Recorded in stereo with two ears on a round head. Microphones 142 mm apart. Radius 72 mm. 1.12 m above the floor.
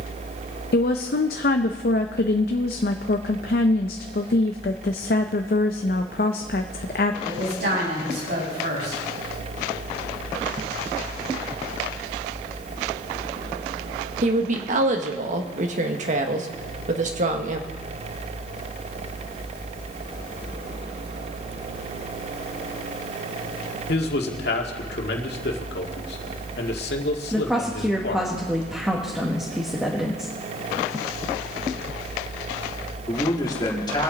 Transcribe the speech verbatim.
It was some time before I could induce my poor companions to believe that this sad reverse in our prospects had happened. Miss Diamond spoke first. He would be eligible, returned Traddles, with a strong emphasis. His was a task of tremendous difficulties, and a single slip. The prosecutor positively pounced on this piece of evidence. The wound is then tapped.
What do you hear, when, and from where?
0.7 s a woman speaking: 60° left (ahead or behind), 0.6 m
7.2 s a woman speaking: 75° right (ahead or behind), 8.5 m
14.2 s a woman speaking: 50° right (ahead or behind), 1.6 m
23.9 s a man speaking: 75° left (ahead or behind), 2 m
27.3 s a woman speaking: 5° right (ahead or behind), 1.4 m
33.1 s a man speaking: 25° left (ahead or behind), 3 m